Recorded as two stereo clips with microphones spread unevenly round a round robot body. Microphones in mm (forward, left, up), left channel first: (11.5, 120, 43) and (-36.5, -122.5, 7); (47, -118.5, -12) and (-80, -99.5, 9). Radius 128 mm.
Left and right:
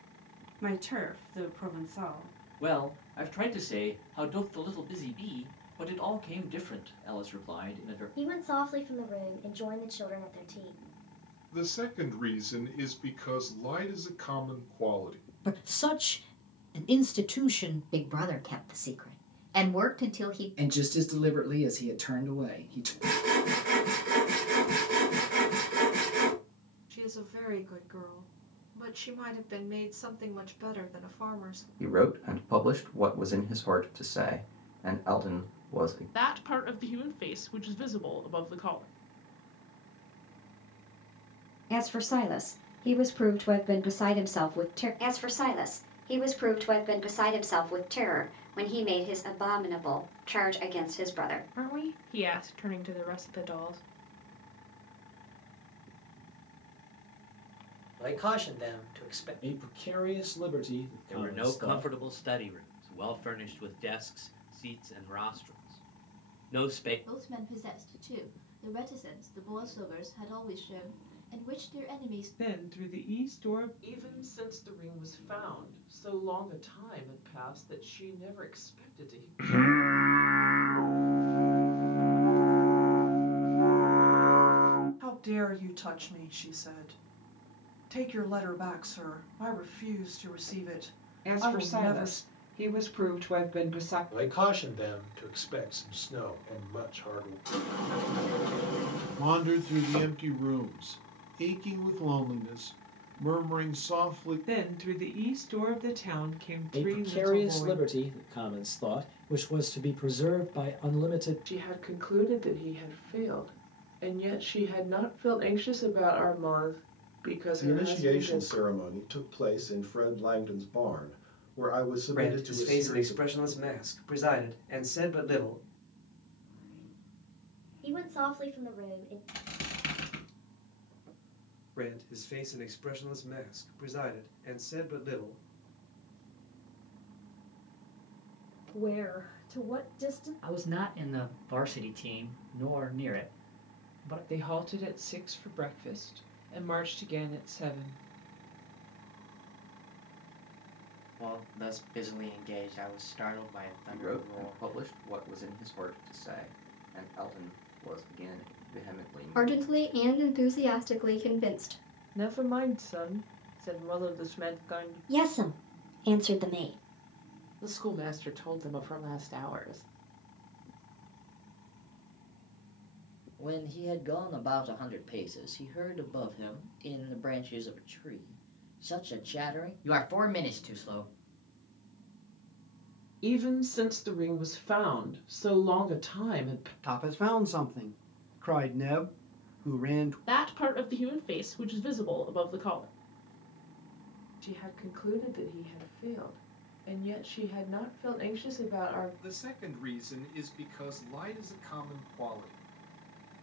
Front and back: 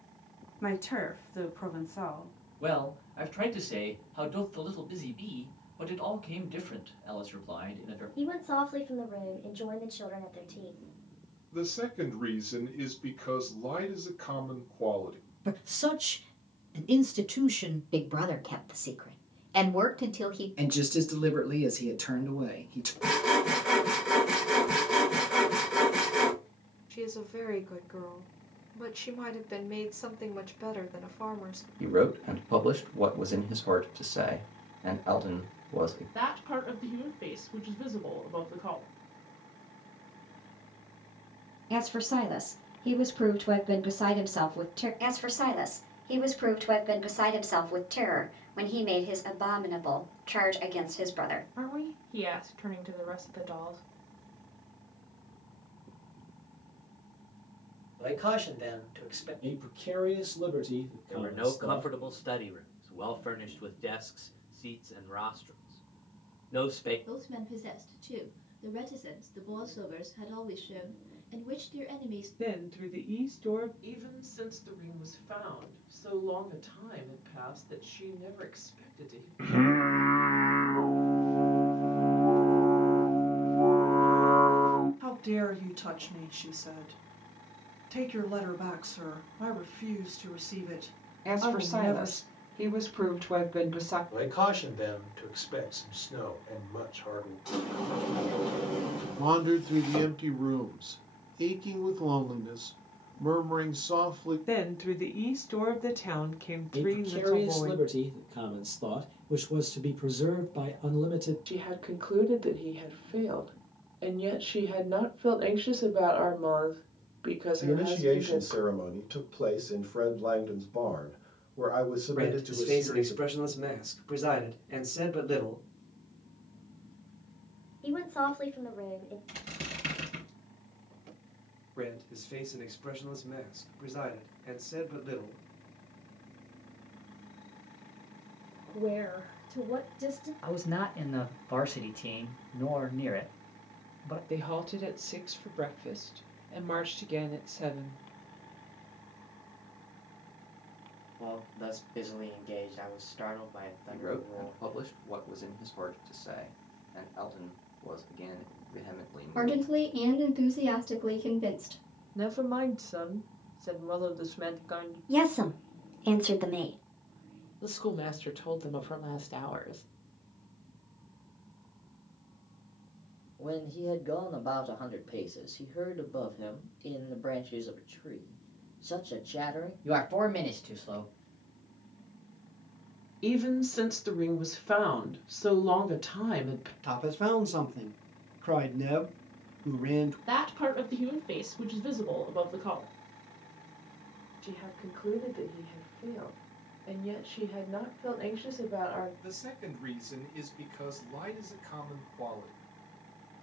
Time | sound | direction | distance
0.6 | a woman speaking | 60° right | 1.1 m
2.6 | a man speaking | 145° left | 1.5 m
8.2 | a woman speaking | 60° left | 0.8 m
11.5 | a man speaking | 75° left | 0.9 m
15.4 | a man speaking | 150° left | 0.6 m
17.9 | a woman speaking | 155° right | 0.9 m
20.6 | a man speaking | 110° right | 1.6 m
23.0 | sawing | 95° right | 1.0 m
26.9 | a woman speaking | 85° right | 0.8 m
31.8 | a man speaking | 175° right | 0.6 m
36.1 | a woman speaking | 95° left | 0.5 m
41.7 | a woman speaking | 160° left | 0.7 m
45.0 | a woman speaking | 165° left | 1.2 m
51.6 | a woman speaking | 110° left | 0.5 m
58.0 | a man speaking | 175° left | 1.3 m
59.4 | a man speaking | 150° left | 0.8 m
61.1 | a man speaking | 30° left | 0.6 m
67.1 | a woman speaking | straight behind | 1.5 m
72.4 | a woman speaking | 125° left | 0.7 m
73.8 | a woman speaking | 170° left | 1.4 m
79.4 | singing | 130° left | 0.5 m
85.0 | a woman speaking | straight behind | 1.4 m
91.2 | a woman speaking | 135° right | 1.1 m
94.1 | a man speaking | 5° left | 1.1 m
97.5 | a sliding door | 75° left | 1.2 m
99.0 | a man speaking | 140° right | 0.7 m
104.5 | a woman speaking | 70° right | 0.7 m
106.7 | a man speaking | 150° left | 0.9 m
111.5 | a woman speaking | 140° right | 1.0 m
117.6 | a man speaking | 130° left | 1.2 m
122.2 | a man speaking | 100° left | 1.4 m
127.8 | a woman speaking | 70° right | 0.9 m
129.3 | a squeak | 130° left | 1.1 m
131.8 | a man speaking | 55° left | 1.0 m
138.7 | a woman speaking | 150° left | 0.8 m
140.4 | a man speaking | 75° right | 0.8 m
144.3 | a woman speaking | 155° right | 0.6 m
151.2 | a man speaking | 30° left | 0.8 m
153.9 | a man speaking | 35° right | 0.7 m
159.3 | a woman speaking | 110° left | 0.8 m
162.2 | a woman speaking | 145° right | 0.6 m
165.1 | a woman speaking | 110° right | 0.6 m
167.6 | a woman speaking | 35° right | 0.7 m
173.4 | a man speaking | 30° left | 0.7 m
179.8 | a man speaking | 120° left | 0.8 m
183.2 | a woman speaking | 85° right | 0.9 m
186.8 | a man speaking | 175° right | 0.7 m
190.3 | a woman speaking | 140° left | 0.6 m
194.4 | a woman speaking | 85° left | 1.3 m
199.2 | a man speaking | 165° left | 1.7 m